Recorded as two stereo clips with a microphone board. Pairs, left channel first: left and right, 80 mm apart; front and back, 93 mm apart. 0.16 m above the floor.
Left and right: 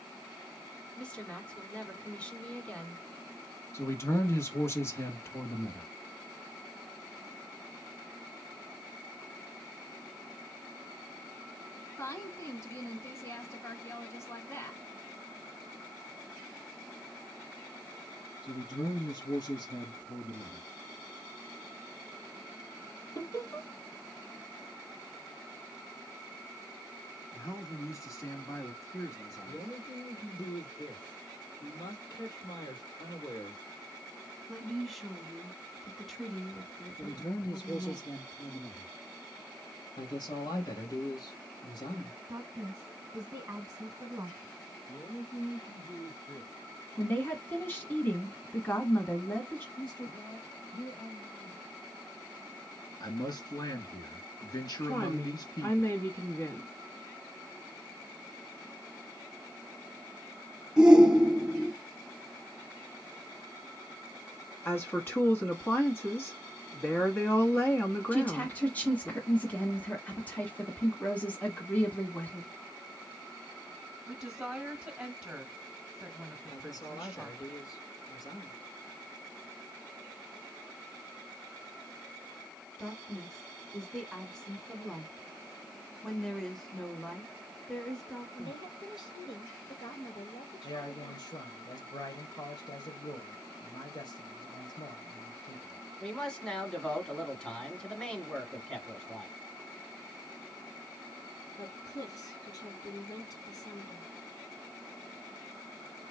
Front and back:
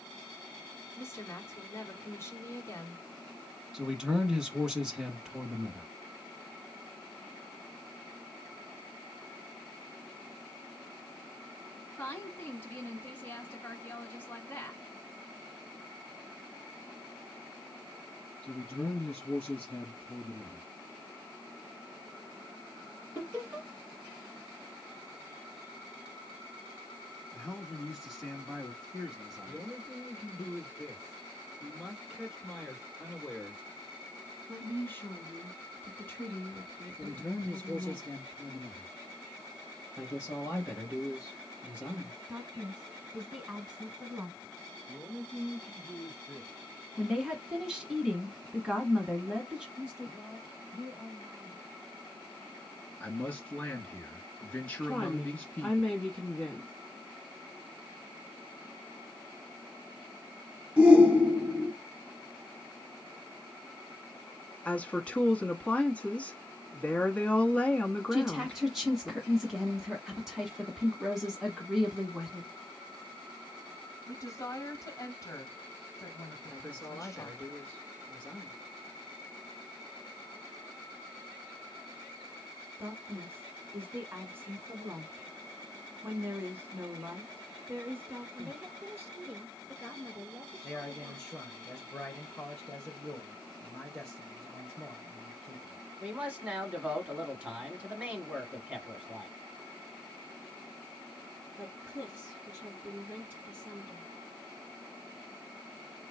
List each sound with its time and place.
1.0 s a woman speaking: 30° left, 1.5 m
3.7 s a man speaking: 100° left, 1.2 m
12.0 s a woman speaking: 60° left, 1.5 m
18.4 s a man speaking: 70° left, 2 m
23.1 s laughter: 115° left, 2.5 m
27.3 s a man speaking: 95° left, 1.8 m
29.4 s a man speaking: 95° left, 2.5 m
34.5 s a woman speaking: 5° left, 1.4 m
37.0 s a man speaking: 75° left, 3 m
40.0 s a woman speaking: 105° left, 2.5 m
42.3 s a woman speaking: 125° right, 1.5 m
44.9 s a man speaking: 110° left, 2 m
47.0 s a woman speaking: 110° left, 1.3 m
49.8 s a woman speaking: 100° left, 2.5 m
53.0 s a man speaking: 75° left, 2.5 m
54.8 s a woman speaking: 70° left, 1.3 m
60.8 s a shout: 155° right, 1.1 m
64.7 s a woman speaking: 65° left, 1.3 m
68.1 s a woman speaking: 105° left, 1.4 m
74.1 s a woman speaking: 15° right, 1.4 m
76.5 s a woman speaking: 75° left, 1.7 m
82.8 s a woman speaking: 165° left, 1.0 m
88.3 s a woman speaking: 115° left, 3 m
90.6 s a man speaking: 85° left, 2 m
96.0 s a man speaking: 145° left, 1.2 m
101.6 s a woman speaking: 115° left, 3 m